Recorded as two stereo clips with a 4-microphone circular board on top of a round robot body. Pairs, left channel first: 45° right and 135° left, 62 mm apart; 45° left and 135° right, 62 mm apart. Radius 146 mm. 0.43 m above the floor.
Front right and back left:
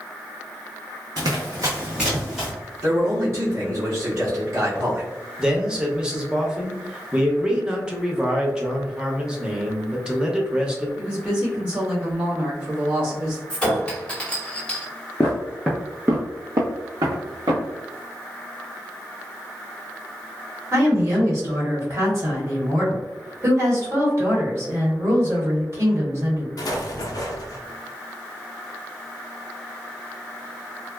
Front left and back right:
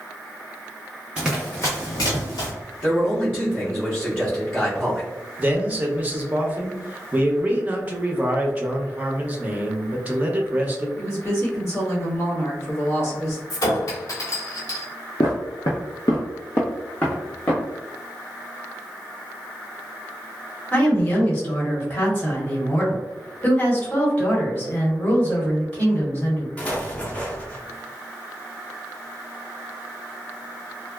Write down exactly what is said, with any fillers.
There were only two things which suggested Guy Polly. Then, said Missus Boffin, we agree not to revive John Harmon's name, but to let it rest at... He was busy consoling a monarch for the loss of his... I am the youngest daughter of Katsai the Immortal, who has twelve daughters and rules over the kingdoms under...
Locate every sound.
1.2 s running footsteps: 155° left, 0.6 m; by 2.5 s 40° left, 1.0 m
2.8 s a man speaking: 115° left, 1.4 m
5.4 s a man speaking: 160° right, 0.9 m
11.0 s a woman speaking: 70° left, 1.6 m
13.5 s a clink: 30° left, 1.0 m
15.2 s footsteps: 15° left, 0.7 m; by 17.6 s 115° left, 1.3 m
20.7 s a woman speaking: 110° left, 1.7 m
26.6 s an explosion: 20° right, 0.6 m